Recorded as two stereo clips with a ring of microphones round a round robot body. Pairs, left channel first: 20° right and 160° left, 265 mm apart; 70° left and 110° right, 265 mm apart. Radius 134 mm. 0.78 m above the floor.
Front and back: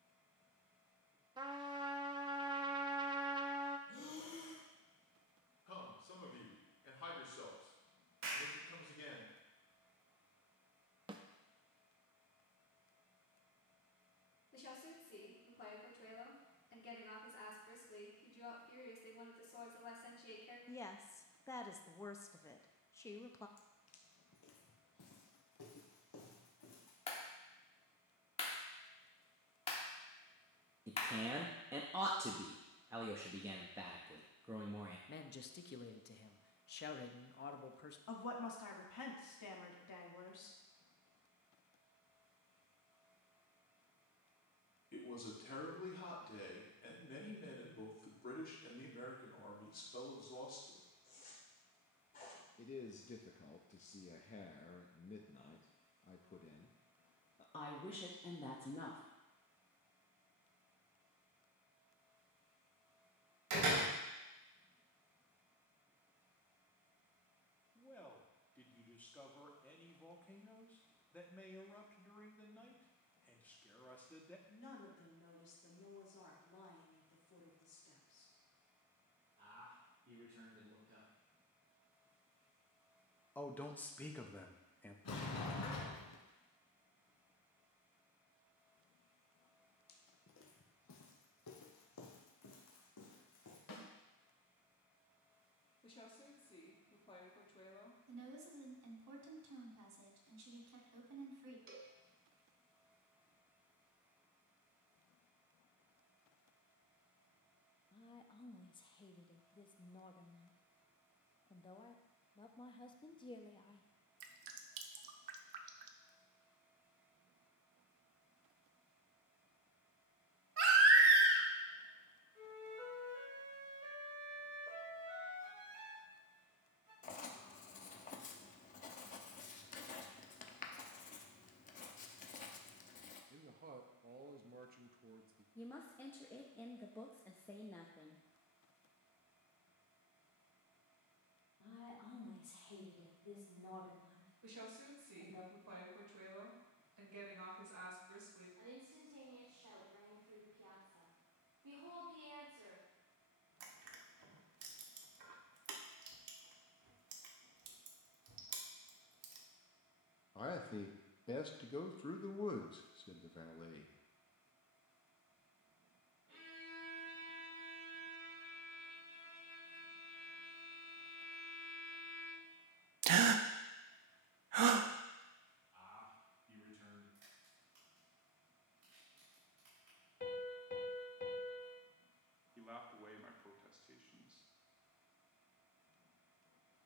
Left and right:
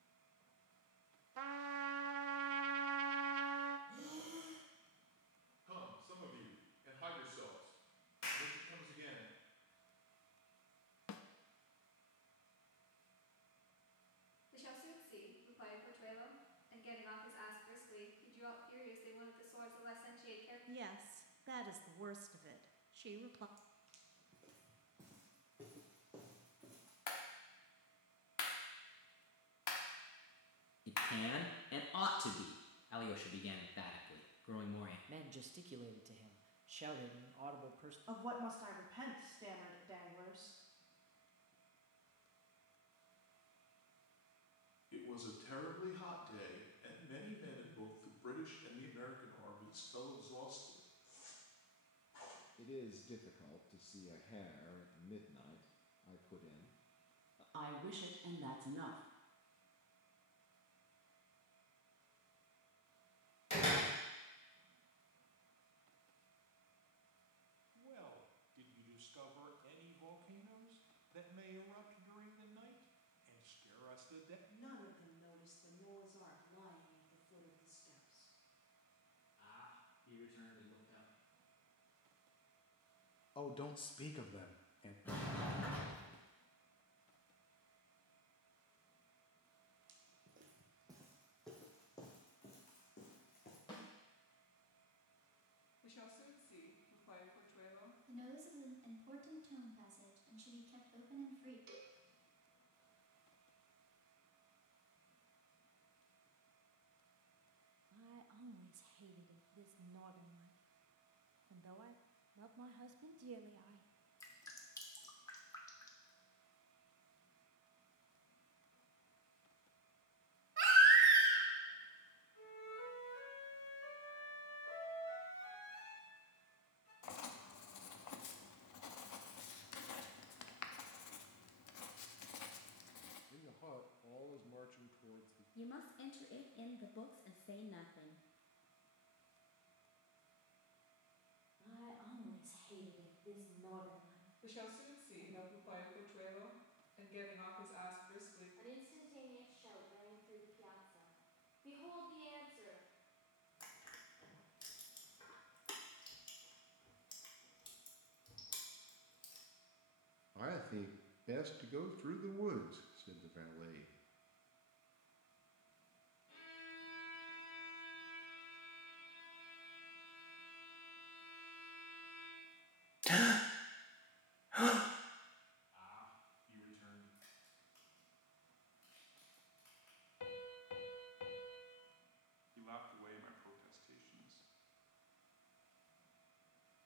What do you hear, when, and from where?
1.4 s a trumpet: 130° right, 0.6 m
3.9 s breathing: 50° right, 2.5 m
5.7 s a man speaking: 55° right, 1.9 m
8.2 s a clap: 110° left, 2 m
11.1 s a snare drum: 85° left, 0.6 m
14.5 s a woman speaking: 30° left, 2.5 m
20.7 s a woman speaking: 95° right, 0.6 m
23.6 s footsteps: 60° right, 1.1 m; by 27.0 s 25° right, 3 m
27.1 s a clap: 45° left, 1.3 m
30.9 s a man speaking: 80° left, 0.8 m
35.1 s a man speaking: 60° right, 0.7 m
38.1 s a woman speaking: 35° right, 1.2 m
44.9 s a woman speaking: 35° left, 2 m
51.0 s a zipper: 40° left, 2.0 m
52.6 s a man speaking: 15° left, 0.6 m
57.5 s a woman speaking: 85° right, 1.1 m
63.5 s a door slam: 135° left, 3 m
67.8 s a man speaking: 105° right, 1.2 m
74.5 s a woman speaking: 25° left, 3 m
79.4 s a man speaking: 105° left, 2.5 m
83.3 s a man speaking: 50° left, 0.7 m
85.0 s a sliding door: 15° right, 1.7 m
89.9 s footsteps: 75° right, 1.4 m; by 93.6 s 10° left, 2.5 m
93.7 s a snare drum: 5° right, 2.5 m
95.8 s a woman speaking: 50° left, 1.6 m
98.1 s a woman speaking: straight behind, 2 m
101.7 s a cowbell: 160° right, 1.3 m
107.9 s a woman speaking: 95° right, 0.7 m
114.2 s dripping: 145° left, 0.7 m
120.6 s a baby crying: 165° right, 1.7 m
122.3 s a flute: 85° left, 3 m
127.0 s writing: 40° left, 0.7 m
133.3 s a man speaking: 115° left, 0.8 m
135.6 s a woman speaking: 55° left, 0.7 m
141.6 s a woman speaking: 20° right, 1.9 m
144.4 s a woman speaking: 135° left, 3 m
148.6 s a woman speaking: 155° left, 2.5 m
153.6 s crushing: 140° left, 1.1 m
160.3 s a man speaking: 85° right, 0.7 m
166.3 s a violin: 110° left, 3.5 m
173.0 s a gasp: 155° left, 0.6 m
175.7 s a man speaking: 75° left, 4 m
177.2 s a crack: 145° left, 4.5 m
180.2 s a piano: 40° left, 0.8 m
182.6 s a man speaking: 115° right, 1.3 m